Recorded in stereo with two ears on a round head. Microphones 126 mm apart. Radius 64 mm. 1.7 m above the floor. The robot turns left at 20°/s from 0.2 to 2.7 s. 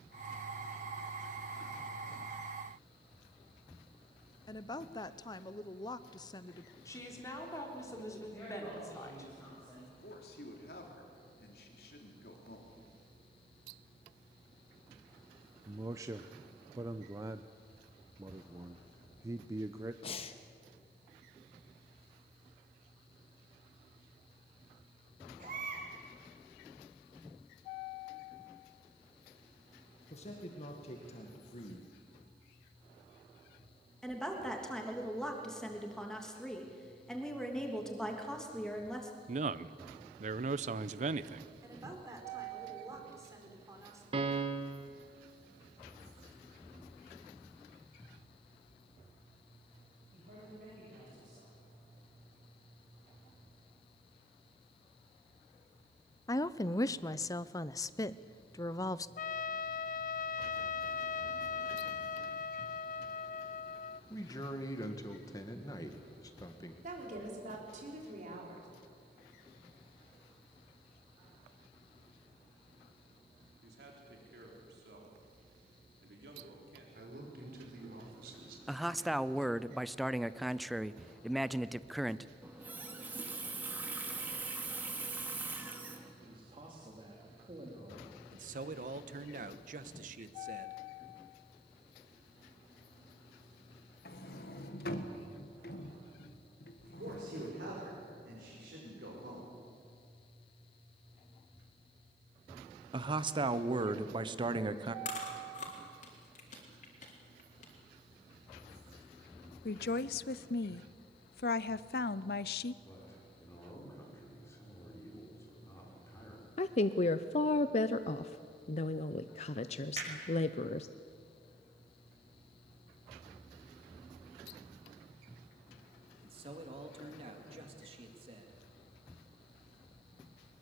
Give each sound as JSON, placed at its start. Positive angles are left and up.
{"t": 4.5, "sound": "a woman speaking", "side_deg": 30, "distance_m": 0.7}
{"t": 6.8, "sound": "a woman speaking", "side_deg": 25, "distance_m": 4.0}
{"t": 8.3, "sound": "a woman speaking", "side_deg": 20, "distance_m": 8.0}
{"t": 9.8, "sound": "a man speaking", "side_deg": 80, "distance_m": 4.0}
{"t": 15.7, "sound": "a man speaking", "side_deg": -20, "distance_m": 0.6}
{"t": 20.0, "sound": "breathing", "side_deg": 40, "distance_m": 1.1}
{"t": 25.4, "sound": "a baby crying", "side_deg": -55, "distance_m": 5.5}
{"t": 30.1, "sound": "a man speaking", "side_deg": 50, "distance_m": 1.9}
{"t": 34.0, "sound": "a woman speaking", "side_deg": 5, "distance_m": 3.0}
{"t": 39.3, "sound": "a man speaking", "side_deg": -55, "distance_m": 0.7}
{"t": 41.6, "sound": "a woman speaking", "side_deg": -20, "distance_m": 4.5}
{"t": 44.1, "sound": "a piano", "side_deg": -40, "distance_m": 1.2}
{"t": 50.1, "sound": "a man speaking", "side_deg": -65, "distance_m": 8.0}
{"t": 56.3, "sound": "a woman speaking", "side_deg": 25, "distance_m": 0.6}
{"t": 59.2, "sound": "a trumpet", "side_deg": 60, "distance_m": 0.6}
{"t": 64.1, "sound": "a man speaking", "side_deg": 25, "distance_m": 1.8}
{"t": 66.8, "sound": "a woman speaking", "side_deg": -55, "distance_m": 5.0}
{"t": 73.6, "sound": "a man speaking", "side_deg": -80, "distance_m": 4.0}
{"t": 77.0, "sound": "a man speaking", "side_deg": -75, "distance_m": 5.0}
{"t": 78.7, "sound": "a man speaking", "side_deg": 0, "distance_m": 0.6}
{"t": 82.4, "sound": "a running tap", "side_deg": -15, "distance_m": 1.9}
{"t": 86.2, "sound": "a man speaking", "side_deg": -40, "distance_m": 3.5}
{"t": 88.3, "sound": "a man speaking", "side_deg": -60, "distance_m": 1.1}
{"t": 94.0, "sound": "a sliding door", "side_deg": 80, "distance_m": 1.6}
{"t": 96.8, "sound": "a man speaking", "side_deg": -80, "distance_m": 5.5}
{"t": 102.9, "sound": "a man speaking", "side_deg": -35, "distance_m": 1.0}
{"t": 105.0, "sound": "chewing", "side_deg": 50, "distance_m": 4.0}
{"t": 109.7, "sound": "a woman speaking", "side_deg": 70, "distance_m": 0.6}
{"t": 112.8, "sound": "a man speaking", "side_deg": 20, "distance_m": 6.0}
{"t": 116.6, "sound": "a woman speaking", "side_deg": 50, "distance_m": 0.6}
{"t": 120.0, "sound": "hammering", "side_deg": -45, "distance_m": 5.0}
{"t": 126.2, "sound": "a man speaking", "side_deg": -40, "distance_m": 2.5}